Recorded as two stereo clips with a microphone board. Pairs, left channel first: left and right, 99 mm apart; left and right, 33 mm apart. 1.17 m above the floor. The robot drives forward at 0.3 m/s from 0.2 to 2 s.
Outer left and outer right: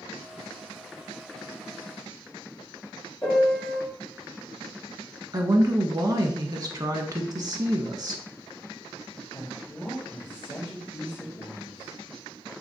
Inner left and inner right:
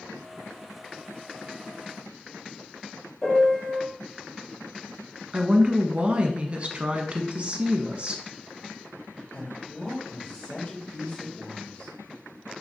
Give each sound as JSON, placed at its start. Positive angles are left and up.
{"t": 3.2, "sound": "a piano", "side_deg": 15, "distance_m": 1.5}
{"t": 5.3, "sound": "a woman speaking", "side_deg": -40, "distance_m": 0.8}
{"t": 9.3, "sound": "a woman speaking", "side_deg": 30, "distance_m": 1.6}